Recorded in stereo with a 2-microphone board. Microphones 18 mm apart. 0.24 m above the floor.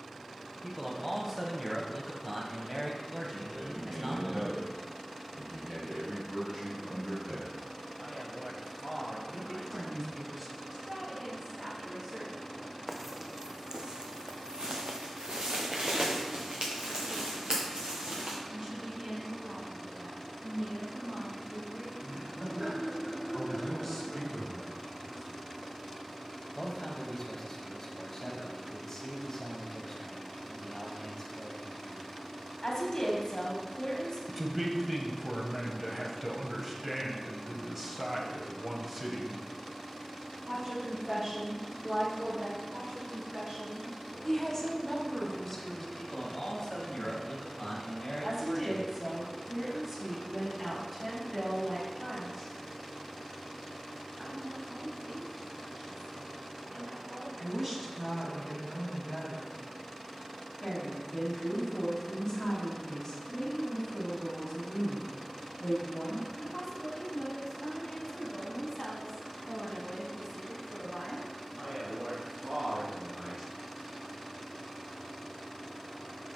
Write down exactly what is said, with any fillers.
People of all southern Europe lived upon and married clergy living in Istanbul. He had every virtue under heaven. I have worked hard. You did turn newspapers. Extravagance after a certain. You should begin to talk to them. Near the monk who oh, they don't speak of it. Both found the resources for this work separately to receive the scientific strength of the Alliance code. As he did so, there is. It's a big thing for a man to have to understand and to decide at one sitting. After confession, life will back after confession. He has a number of whispers. People of all southern Europe lived upon and married. As he did so, clear and sweet went out ten bell-like times. I wish to God I had known him better. Harry then drew forth from his hiding place three unfilled rolls of room. Laid one, the possibility of motives unanswerable themselves, and went away to the secret for a while. I have worked hard in the night.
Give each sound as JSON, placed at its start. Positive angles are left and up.
{"t": 0.6, "sound": "a man speaking", "side_deg": -15, "distance_m": 1.1}
{"t": 3.4, "sound": "a man speaking", "side_deg": -45, "distance_m": 2.0}
{"t": 8.0, "sound": "a man speaking", "side_deg": -5, "distance_m": 1.1}
{"t": 9.3, "sound": "a woman speaking", "side_deg": -10, "distance_m": 1.9}
{"t": 10.6, "sound": "a woman speaking", "side_deg": -50, "distance_m": 3.0}
{"t": 12.9, "sound": "footsteps", "side_deg": 0, "distance_m": 0.7}
{"t": 18.5, "sound": "a woman speaking", "side_deg": -35, "distance_m": 2.0}
{"t": 22.0, "sound": "laughter", "side_deg": -40, "distance_m": 2.5}
{"t": 23.3, "sound": "a man speaking", "side_deg": -15, "distance_m": 2.0}
{"t": 26.6, "sound": "a man speaking", "side_deg": 25, "distance_m": 1.0}
{"t": 32.6, "sound": "a woman speaking", "side_deg": 35, "distance_m": 1.4}
{"t": 34.3, "sound": "a man speaking", "side_deg": -20, "distance_m": 1.0}
{"t": 40.5, "sound": "a woman speaking", "side_deg": -60, "distance_m": 2.5}
{"t": 42.7, "sound": "a woman speaking", "side_deg": -55, "distance_m": 2.5}
{"t": 44.2, "sound": "a woman speaking", "side_deg": 5, "distance_m": 1.4}
{"t": 46.0, "sound": "a man speaking", "side_deg": 20, "distance_m": 1.3}
{"t": 48.2, "sound": "a woman speaking", "side_deg": -15, "distance_m": 2.0}
{"t": 54.2, "sound": "a woman speaking", "side_deg": -30, "distance_m": 1.5}
{"t": 57.4, "sound": "a woman speaking", "side_deg": -25, "distance_m": 1.7}
{"t": 60.6, "sound": "a woman speaking", "side_deg": 25, "distance_m": 1.7}
{"t": 66.3, "sound": "a woman speaking", "side_deg": 20, "distance_m": 1.6}
{"t": 71.5, "sound": "a man speaking", "side_deg": -50, "distance_m": 2.0}